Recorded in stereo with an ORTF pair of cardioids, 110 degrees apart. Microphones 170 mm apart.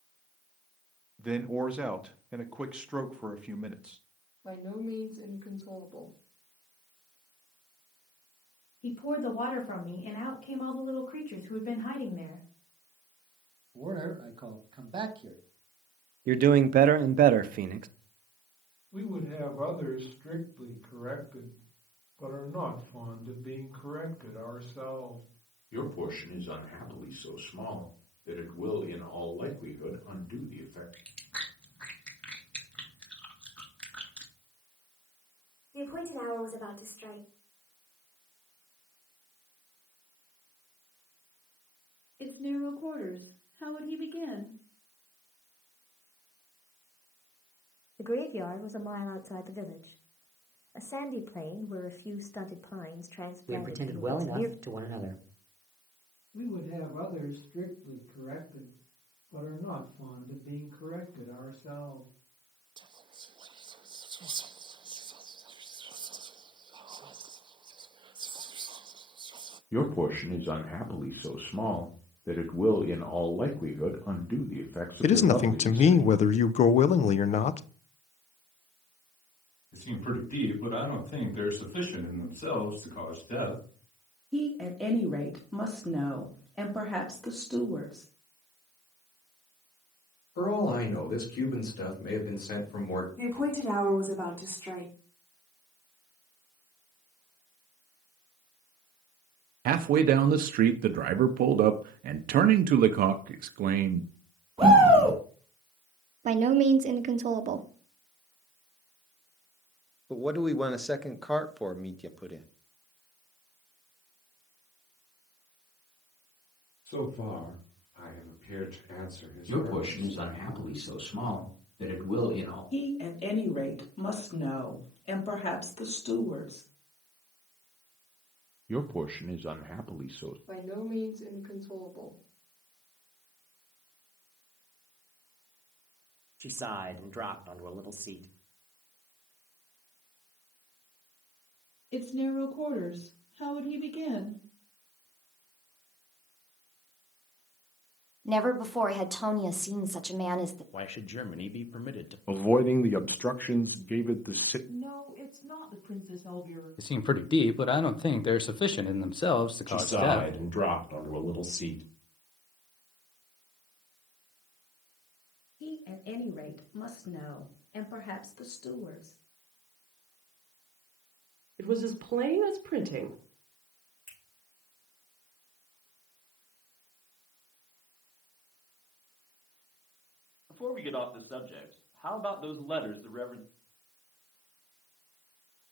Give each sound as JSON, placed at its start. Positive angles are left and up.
{"t": 1.2, "sound": "a man speaking", "azimuth_deg": -5, "distance_m": 1.0}
{"t": 4.4, "sound": "a woman speaking", "azimuth_deg": 25, "distance_m": 2.5}
{"t": 8.8, "sound": "a woman speaking", "azimuth_deg": 50, "distance_m": 2.5}
{"t": 13.8, "sound": "a man speaking", "azimuth_deg": -30, "distance_m": 1.4}
{"t": 16.3, "sound": "a man speaking", "azimuth_deg": -60, "distance_m": 0.6}
{"t": 18.9, "sound": "a man speaking", "azimuth_deg": 5, "distance_m": 3.5}
{"t": 25.7, "sound": "a man speaking", "azimuth_deg": 55, "distance_m": 3.5}
{"t": 30.9, "sound": "chewing", "azimuth_deg": 5, "distance_m": 1.7}
{"t": 35.7, "sound": "a woman speaking", "azimuth_deg": 15, "distance_m": 4.5}
{"t": 42.2, "sound": "a woman speaking", "azimuth_deg": 10, "distance_m": 2.5}
{"t": 48.0, "sound": "a woman speaking", "azimuth_deg": 15, "distance_m": 1.3}
{"t": 53.5, "sound": "a man speaking", "azimuth_deg": -15, "distance_m": 1.4}
{"t": 56.3, "sound": "a man speaking", "azimuth_deg": 50, "distance_m": 2.5}
{"t": 62.8, "sound": "whispering", "azimuth_deg": -30, "distance_m": 0.6}
{"t": 69.7, "sound": "a man speaking", "azimuth_deg": 10, "distance_m": 1.0}
{"t": 75.0, "sound": "a man speaking", "azimuth_deg": 45, "distance_m": 0.6}
{"t": 79.7, "sound": "a man speaking", "azimuth_deg": 50, "distance_m": 5.5}
{"t": 84.3, "sound": "a woman speaking", "azimuth_deg": 5, "distance_m": 1.6}
{"t": 90.4, "sound": "a man speaking", "azimuth_deg": 65, "distance_m": 3.0}
{"t": 93.2, "sound": "a woman speaking", "azimuth_deg": 15, "distance_m": 3.0}
{"t": 99.7, "sound": "a man speaking", "azimuth_deg": -60, "distance_m": 0.6}
{"t": 104.6, "sound": "a shout", "azimuth_deg": -20, "distance_m": 1.7}
{"t": 106.2, "sound": "a woman speaking", "azimuth_deg": -45, "distance_m": 0.8}
{"t": 110.1, "sound": "a man speaking", "azimuth_deg": 0, "distance_m": 0.8}
{"t": 116.8, "sound": "a man speaking", "azimuth_deg": 50, "distance_m": 3.0}
{"t": 119.5, "sound": "a man speaking", "azimuth_deg": 35, "distance_m": 5.5}
{"t": 122.7, "sound": "a woman speaking", "azimuth_deg": 40, "distance_m": 3.0}
{"t": 128.7, "sound": "a man speaking", "azimuth_deg": -5, "distance_m": 0.5}
{"t": 130.5, "sound": "a woman speaking", "azimuth_deg": 20, "distance_m": 3.5}
{"t": 136.4, "sound": "a man speaking", "azimuth_deg": -15, "distance_m": 1.2}
{"t": 141.9, "sound": "a woman speaking", "azimuth_deg": 40, "distance_m": 2.5}
{"t": 148.2, "sound": "a woman speaking", "azimuth_deg": 0, "distance_m": 1.3}
{"t": 150.7, "sound": "a man speaking", "azimuth_deg": 40, "distance_m": 0.9}
{"t": 152.3, "sound": "a man speaking", "azimuth_deg": 10, "distance_m": 0.8}
{"t": 154.7, "sound": "a woman speaking", "azimuth_deg": 55, "distance_m": 5.0}
{"t": 156.8, "sound": "a man speaking", "azimuth_deg": 30, "distance_m": 0.7}
{"t": 159.7, "sound": "a man speaking", "azimuth_deg": 50, "distance_m": 2.0}
{"t": 165.6, "sound": "a woman speaking", "azimuth_deg": 65, "distance_m": 1.3}
{"t": 171.6, "sound": "a woman speaking", "azimuth_deg": -60, "distance_m": 0.9}
{"t": 174.1, "sound": "a finger snap", "azimuth_deg": 55, "distance_m": 4.5}
{"t": 180.5, "sound": "a man speaking", "azimuth_deg": 10, "distance_m": 1.8}